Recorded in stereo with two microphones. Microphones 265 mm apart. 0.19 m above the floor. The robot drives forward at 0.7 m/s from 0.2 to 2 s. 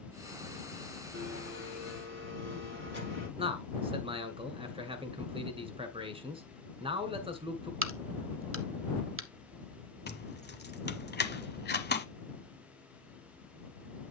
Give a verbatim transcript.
"Now," said my uncle, after having completed these preparations, "now let us look to..."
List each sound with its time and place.
1.1 s a blender: 45° right (ahead or behind), 6.5 m; by 3.3 s 40° right (ahead or behind), 6.5 m
3.4 s a man speaking: 20° right (ahead or behind), 1.8 m
7.8 s a crack: 50° right (ahead or behind), 0.8 m
10.1 s keys jangling: 35° left (ahead or behind), 1.1 m